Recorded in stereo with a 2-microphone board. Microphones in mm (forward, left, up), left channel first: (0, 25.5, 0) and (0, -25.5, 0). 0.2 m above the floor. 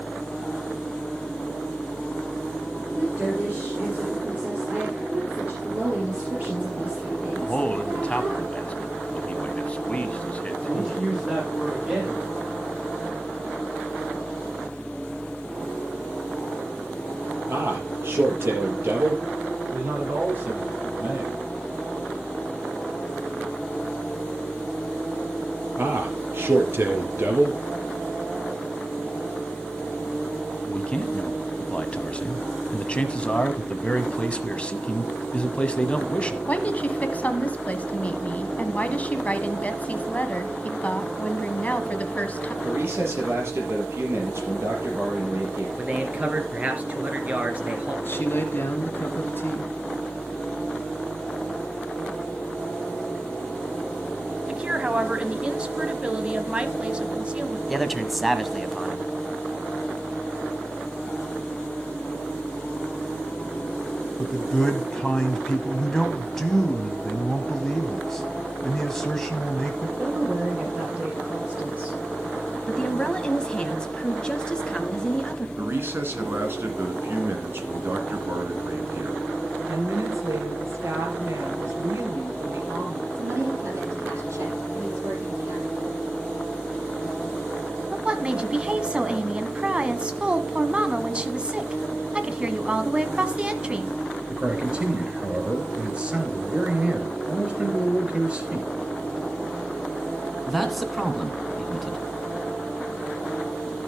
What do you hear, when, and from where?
2.9 s a woman speaking: 30° right (ahead or behind), 4 m
7.3 s a man speaking: 30° left (ahead or behind), 1.1 m
10.6 s a woman speaking: 15° right (ahead or behind), 8 m
17.5 s a man speaking: 50° right (ahead or behind), 6 m
19.7 s a man speaking: 40° right (ahead or behind), 6.5 m
25.8 s a man speaking: 55° right (ahead or behind), 3.5 m
30.7 s a man speaking: 25° left (ahead or behind), 1.2 m
36.5 s a woman speaking: 30° left (ahead or behind), 1.4 m
42.6 s a man speaking: 55° right (ahead or behind), 5.5 m
45.8 s a man speaking: 30° right (ahead or behind), 3 m
48.0 s a woman speaking: 45° left (ahead or behind), 1.8 m
54.5 s a woman speaking: 20° right (ahead or behind), 1.0 m
57.7 s a man speaking: centre (ahead or behind), 1.2 m
64.2 s a man speaking: 10° left (ahead or behind), 1.2 m
70.0 s a woman speaking: 25° right (ahead or behind), 6 m
72.7 s a woman speaking: 20° left (ahead or behind), 1.1 m
75.6 s a man speaking: 50° right (ahead or behind), 3 m
79.7 s a woman speaking: 70° right (ahead or behind), 4 m
83.2 s a woman speaking: 65° right (ahead or behind), 5 m
87.9 s a woman speaking: 20° right (ahead or behind), 1.2 m
94.3 s a man speaking: 25° right (ahead or behind), 3.5 m
100.5 s a man speaking: centre (ahead or behind), 2 m